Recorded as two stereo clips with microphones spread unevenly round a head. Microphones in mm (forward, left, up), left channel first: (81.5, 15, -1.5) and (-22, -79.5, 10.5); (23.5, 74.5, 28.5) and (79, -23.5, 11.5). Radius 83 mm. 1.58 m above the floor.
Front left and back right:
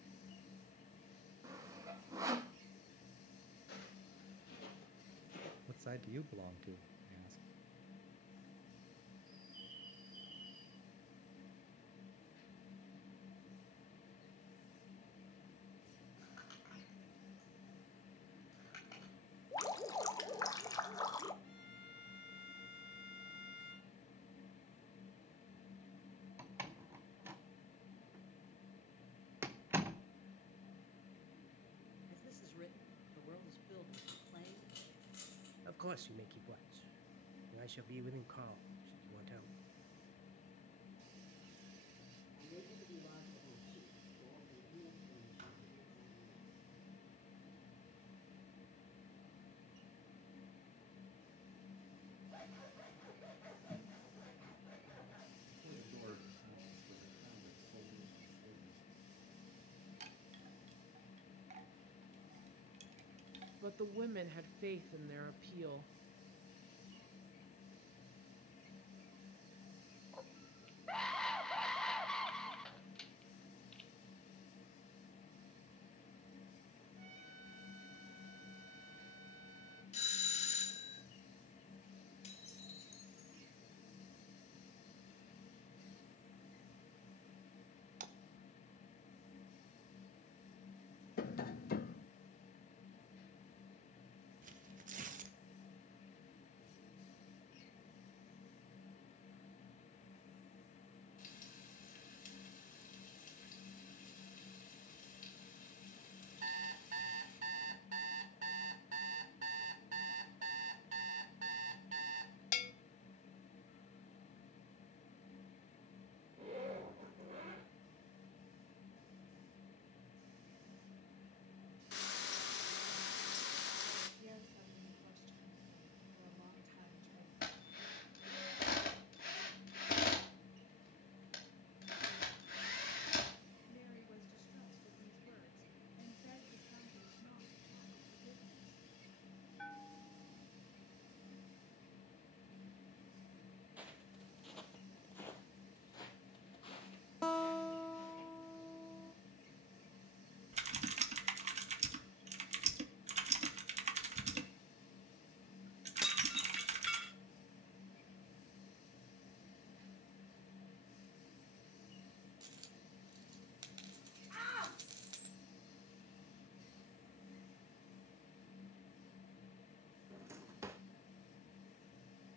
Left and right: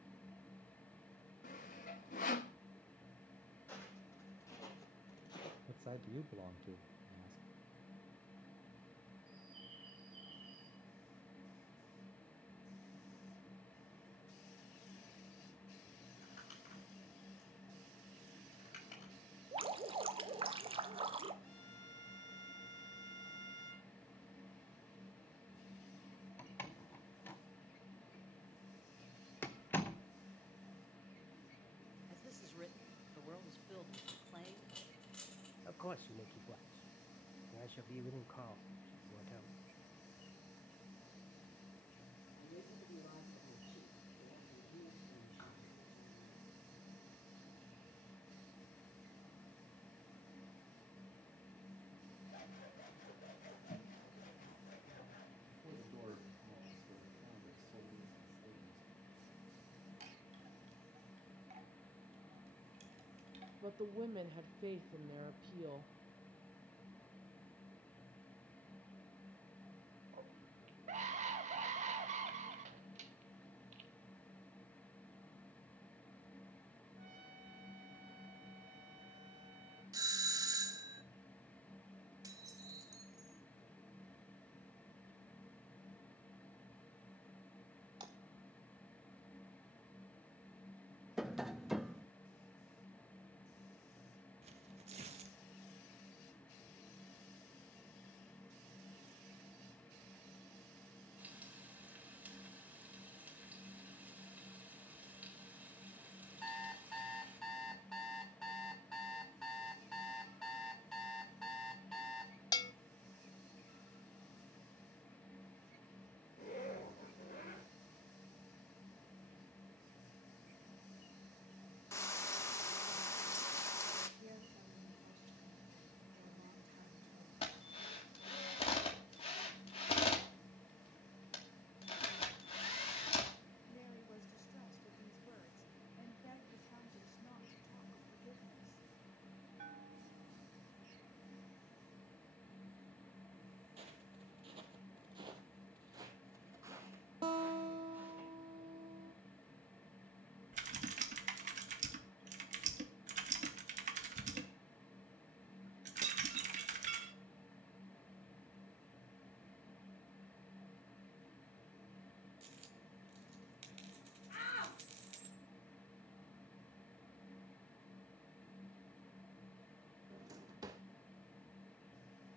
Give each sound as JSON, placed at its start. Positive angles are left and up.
{"t": 1.4, "sound": "sawing", "azimuth_deg": 150, "distance_m": 0.6}
{"t": 3.7, "sound": "footsteps", "azimuth_deg": 50, "distance_m": 4.5}
{"t": 5.7, "sound": "a man speaking", "azimuth_deg": -125, "distance_m": 0.7}
{"t": 9.3, "sound": "a bird", "azimuth_deg": -120, "distance_m": 3.0}
{"t": 16.2, "sound": "crumpling", "azimuth_deg": 115, "distance_m": 4.5}
{"t": 19.5, "sound": "dripping", "azimuth_deg": -25, "distance_m": 1.1}
{"t": 21.4, "sound": "a violin", "azimuth_deg": 90, "distance_m": 7.0}
{"t": 26.4, "sound": "a door slam", "azimuth_deg": 165, "distance_m": 0.8}
{"t": 32.1, "sound": "a man speaking", "azimuth_deg": 30, "distance_m": 1.6}
{"t": 33.9, "sound": "keys jangling", "azimuth_deg": 40, "distance_m": 4.0}
{"t": 35.6, "sound": "a man speaking", "azimuth_deg": -160, "distance_m": 0.7}
{"t": 42.4, "sound": "a woman speaking", "azimuth_deg": 110, "distance_m": 4.0}
{"t": 45.4, "sound": "a thud", "azimuth_deg": -170, "distance_m": 3.0}
{"t": 52.3, "sound": "scissors", "azimuth_deg": 125, "distance_m": 2.5}
{"t": 55.5, "sound": "a man speaking", "azimuth_deg": -130, "distance_m": 2.5}
{"t": 60.0, "sound": "a chime", "azimuth_deg": -115, "distance_m": 1.3}
{"t": 63.6, "sound": "a woman speaking", "azimuth_deg": -125, "distance_m": 0.7}
{"t": 70.1, "sound": "a scream", "azimuth_deg": -45, "distance_m": 1.2}
{"t": 77.0, "sound": "a trumpet", "azimuth_deg": -100, "distance_m": 2.5}
{"t": 79.9, "sound": "a doorbell", "azimuth_deg": 0, "distance_m": 0.8}
{"t": 82.2, "sound": "dishes clattering", "azimuth_deg": 0, "distance_m": 1.6}
{"t": 88.0, "sound": "a splash", "azimuth_deg": -130, "distance_m": 1.0}
{"t": 91.2, "sound": "tapping", "azimuth_deg": 25, "distance_m": 0.6}
{"t": 94.4, "sound": "tearing paper", "azimuth_deg": -105, "distance_m": 1.1}
{"t": 101.2, "sound": "frying", "azimuth_deg": 20, "distance_m": 3.0}
{"t": 106.4, "sound": "an alarm clock", "azimuth_deg": -160, "distance_m": 1.0}
{"t": 112.5, "sound": "a bell", "azimuth_deg": 80, "distance_m": 0.6}
{"t": 116.3, "sound": "a zipper", "azimuth_deg": 165, "distance_m": 2.5}
{"t": 121.9, "sound": "frying", "azimuth_deg": 55, "distance_m": 1.6}
{"t": 124.2, "sound": "a woman speaking", "azimuth_deg": -100, "distance_m": 2.5}
{"t": 127.4, "sound": "a drill", "azimuth_deg": 85, "distance_m": 2.5}
{"t": 133.7, "sound": "a woman speaking", "azimuth_deg": 60, "distance_m": 1.6}
{"t": 139.6, "sound": "a bell", "azimuth_deg": -45, "distance_m": 0.7}
{"t": 143.8, "sound": "footsteps", "azimuth_deg": -70, "distance_m": 2.0}
{"t": 147.2, "sound": "a guitar", "azimuth_deg": -45, "distance_m": 1.1}
{"t": 150.5, "sound": "typing on a keyboard", "azimuth_deg": -95, "distance_m": 1.3}
{"t": 156.0, "sound": "dishes clattering", "azimuth_deg": -55, "distance_m": 1.2}
{"t": 162.4, "sound": "a dropped coin", "azimuth_deg": -100, "distance_m": 1.8}
{"t": 164.3, "sound": "a shout", "azimuth_deg": 135, "distance_m": 2.5}
{"t": 170.1, "sound": "a drawer", "azimuth_deg": -110, "distance_m": 0.8}